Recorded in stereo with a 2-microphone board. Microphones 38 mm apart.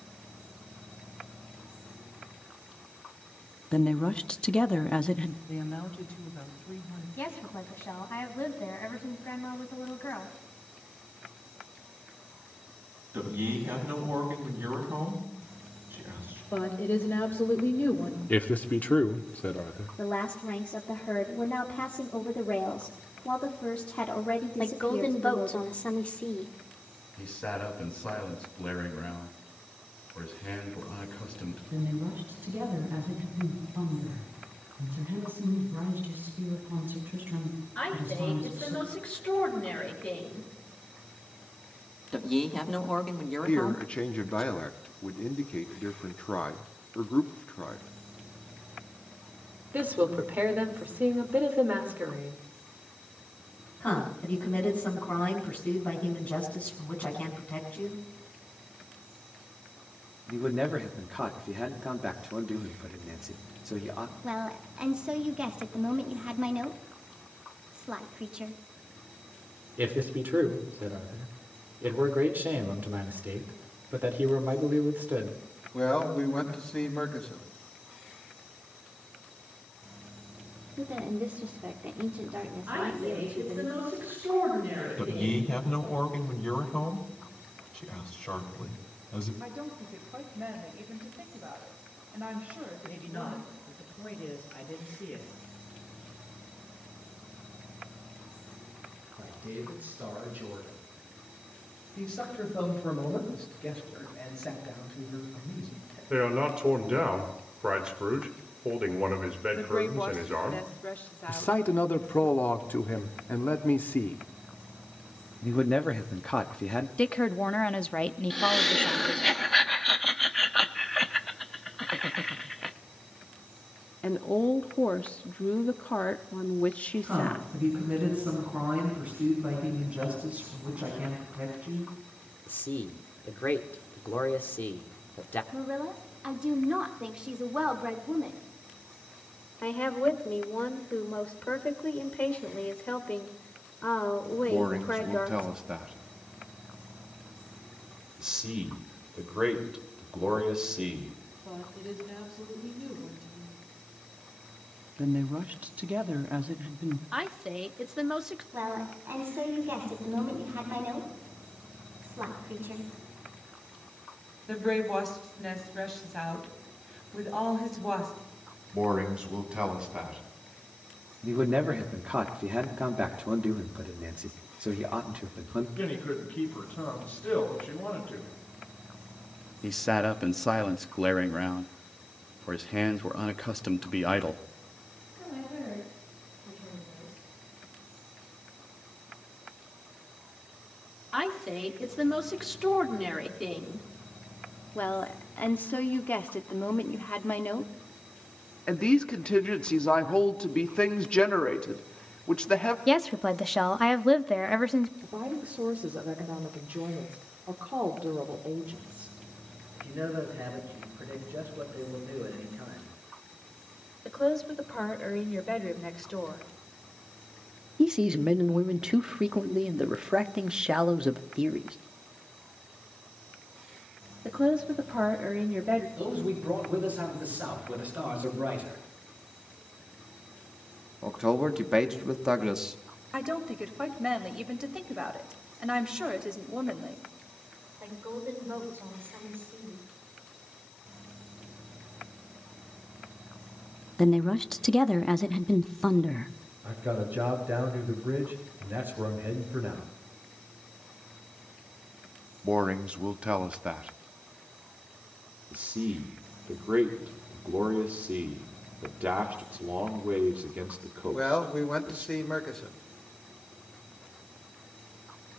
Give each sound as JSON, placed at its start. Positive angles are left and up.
{"t": 3.7, "sound": "a woman speaking", "side_deg": 25, "distance_m": 0.7}
{"t": 5.5, "sound": "a woman speaking", "side_deg": 40, "distance_m": 3.0}
{"t": 7.2, "sound": "a woman speaking", "side_deg": 80, "distance_m": 3.5}
{"t": 13.1, "sound": "a man speaking", "side_deg": -70, "distance_m": 7.5}
{"t": 16.5, "sound": "a woman speaking", "side_deg": 65, "distance_m": 3.5}
{"t": 18.3, "sound": "a man speaking", "side_deg": 50, "distance_m": 1.1}
{"t": 20.0, "sound": "a woman speaking", "side_deg": 40, "distance_m": 1.3}
{"t": 24.6, "sound": "a woman speaking", "side_deg": 40, "distance_m": 1.4}
{"t": 27.2, "sound": "a man speaking", "side_deg": 30, "distance_m": 5.0}
{"t": 31.7, "sound": "a woman speaking", "side_deg": -60, "distance_m": 9.5}
{"t": 37.8, "sound": "a woman speaking", "side_deg": 35, "distance_m": 7.5}
{"t": 42.1, "sound": "a man speaking", "side_deg": 10, "distance_m": 1.5}
{"t": 43.5, "sound": "a man speaking", "side_deg": 30, "distance_m": 1.0}
{"t": 49.7, "sound": "a woman speaking", "side_deg": -55, "distance_m": 2.5}
{"t": 53.8, "sound": "a woman speaking", "side_deg": 40, "distance_m": 7.0}
{"t": 60.3, "sound": "a man speaking", "side_deg": -10, "distance_m": 1.2}
{"t": 64.2, "sound": "a woman speaking", "side_deg": -30, "distance_m": 1.4}
{"t": 69.8, "sound": "a man speaking", "side_deg": -60, "distance_m": 2.5}
{"t": 75.7, "sound": "a man speaking", "side_deg": 30, "distance_m": 4.0}
{"t": 80.8, "sound": "a woman speaking", "side_deg": -60, "distance_m": 1.3}
{"t": 82.7, "sound": "a woman speaking", "side_deg": -55, "distance_m": 8.0}
{"t": 85.0, "sound": "a man speaking", "side_deg": 30, "distance_m": 3.0}
{"t": 89.4, "sound": "a woman speaking", "side_deg": -40, "distance_m": 2.5}
{"t": 92.8, "sound": "a man speaking", "side_deg": 40, "distance_m": 9.0}
{"t": 99.2, "sound": "a man speaking", "side_deg": -45, "distance_m": 9.5}
{"t": 102.0, "sound": "a man speaking", "side_deg": 20, "distance_m": 8.5}
{"t": 106.1, "sound": "a man speaking", "side_deg": -25, "distance_m": 1.9}
{"t": 109.6, "sound": "a woman speaking", "side_deg": 50, "distance_m": 1.4}
{"t": 111.3, "sound": "a man speaking", "side_deg": 55, "distance_m": 0.9}
{"t": 115.4, "sound": "a man speaking", "side_deg": 20, "distance_m": 0.7}
{"t": 117.0, "sound": "a woman speaking", "side_deg": 30, "distance_m": 0.6}
{"t": 118.3, "sound": "laughter", "side_deg": 5, "distance_m": 0.6}
{"t": 124.0, "sound": "a woman speaking", "side_deg": 40, "distance_m": 0.6}
{"t": 127.0, "sound": "a woman speaking", "side_deg": -35, "distance_m": 7.0}
{"t": 132.5, "sound": "a man speaking", "side_deg": 60, "distance_m": 1.3}
{"t": 135.5, "sound": "a woman speaking", "side_deg": -25, "distance_m": 2.0}
{"t": 139.6, "sound": "a woman speaking", "side_deg": 40, "distance_m": 1.9}
{"t": 144.5, "sound": "a man speaking", "side_deg": -20, "distance_m": 1.0}
{"t": 148.2, "sound": "a man speaking", "side_deg": -20, "distance_m": 2.5}
{"t": 151.4, "sound": "a woman speaking", "side_deg": -5, "distance_m": 4.0}
{"t": 155.0, "sound": "a woman speaking", "side_deg": -40, "distance_m": 0.9}
{"t": 157.1, "sound": "a woman speaking", "side_deg": -15, "distance_m": 0.8}
{"t": 158.5, "sound": "a woman speaking", "side_deg": -80, "distance_m": 4.0}
{"t": 164.5, "sound": "a woman speaking", "side_deg": 5, "distance_m": 4.0}
{"t": 168.7, "sound": "a man speaking", "side_deg": -25, "distance_m": 4.5}
{"t": 171.2, "sound": "a man speaking", "side_deg": -35, "distance_m": 1.2}
{"t": 175.8, "sound": "a man speaking", "side_deg": 40, "distance_m": 7.5}
{"t": 179.6, "sound": "a man speaking", "side_deg": 5, "distance_m": 0.7}
{"t": 185.2, "sound": "a woman speaking", "side_deg": -15, "distance_m": 8.5}
{"t": 191.1, "sound": "a woman speaking", "side_deg": -5, "distance_m": 1.7}
{"t": 194.8, "sound": "a woman speaking", "side_deg": 55, "distance_m": 1.0}
{"t": 198.7, "sound": "a woman speaking", "side_deg": 30, "distance_m": 0.9}
{"t": 202.9, "sound": "a woman speaking", "side_deg": 5, "distance_m": 0.6}
{"t": 205.0, "sound": "a woman speaking", "side_deg": -55, "distance_m": 1.5}
{"t": 209.8, "sound": "a man speaking", "side_deg": -70, "distance_m": 6.0}
{"t": 214.1, "sound": "a woman speaking", "side_deg": 10, "distance_m": 1.7}
{"t": 217.8, "sound": "a man speaking", "side_deg": -20, "distance_m": 0.7}
{"t": 224.2, "sound": "a woman speaking", "side_deg": -35, "distance_m": 1.1}
{"t": 226.0, "sound": "a man speaking", "side_deg": -40, "distance_m": 7.5}
{"t": 231.0, "sound": "a man speaking", "side_deg": -15, "distance_m": 1.1}
{"t": 233.1, "sound": "a woman speaking", "side_deg": -20, "distance_m": 2.5}
{"t": 237.8, "sound": "a woman speaking", "side_deg": -80, "distance_m": 5.0}
{"t": 244.0, "sound": "a woman speaking", "side_deg": 10, "distance_m": 0.5}
{"t": 246.6, "sound": "a man speaking", "side_deg": -60, "distance_m": 5.0}
{"t": 252.4, "sound": "a man speaking", "side_deg": -30, "distance_m": 0.8}
{"t": 255.5, "sound": "a man speaking", "side_deg": -50, "distance_m": 1.4}
{"t": 261.1, "sound": "a man speaking", "side_deg": 15, "distance_m": 1.9}